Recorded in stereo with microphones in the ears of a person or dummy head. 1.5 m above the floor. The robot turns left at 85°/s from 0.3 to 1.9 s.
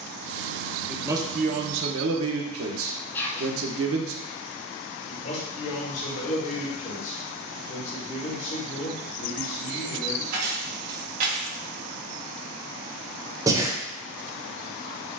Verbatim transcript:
It must be on some elevated place. Whence have given. It must be on some elevated place. Whence a given signal will be seen when.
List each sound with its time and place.
0.9 s a man speaking: 5° left, 0.6 m; by 4.1 s 80° right, 0.6 m
3.1 s whispering: 15° left (ahead or behind), 0.6 m
5.1 s a man speaking: 45° left (ahead or behind), 1.6 m
10.3 s keys jangling: 50° right (ahead or behind), 1.0 m
13.5 s breathing: 15° right (ahead or behind), 0.6 m